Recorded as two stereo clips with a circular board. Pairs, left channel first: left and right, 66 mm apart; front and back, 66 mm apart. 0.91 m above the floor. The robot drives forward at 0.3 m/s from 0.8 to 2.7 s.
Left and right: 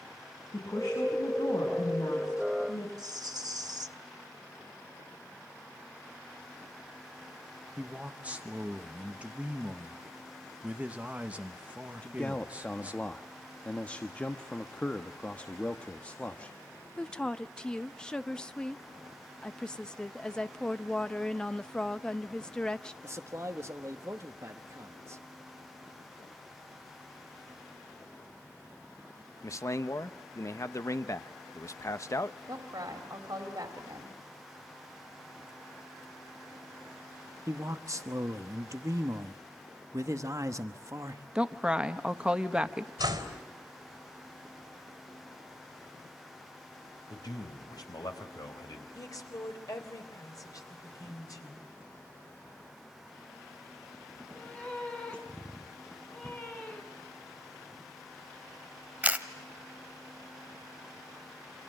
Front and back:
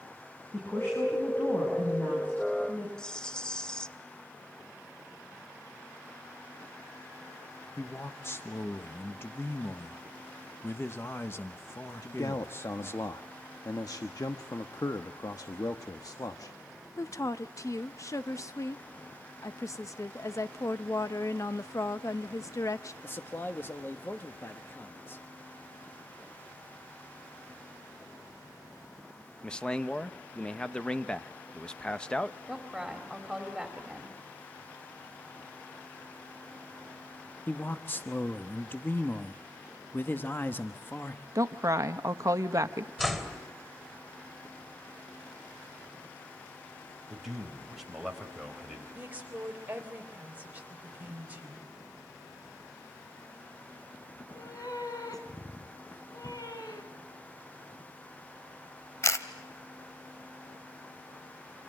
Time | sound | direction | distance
0.5 | a woman speaking | 55° left | 6.5 m
3.0 | a rattle | 80° right | 1.0 m
7.8 | a man speaking | 30° right | 1.2 m
12.0 | a man speaking | 20° left | 1.0 m
17.0 | a woman speaking | 15° left | 0.8 m
23.0 | a man speaking | 50° right | 1.2 m
29.4 | a man speaking | 70° left | 0.8 m
32.5 | a woman speaking | 95° right | 3 m
37.5 | a man speaking | 55° right | 1.0 m
41.4 | a woman speaking | 165° right | 1.0 m
43.0 | a door slam | 85° right | 3.5 m
47.1 | a man speaking | 95° left | 4 m
49.0 | a woman speaking | 115° left | 3.5 m
54.1 | a cat meowing | 20° left | 3.5 m
59.0 | a camera shutter | 25° right | 1.2 m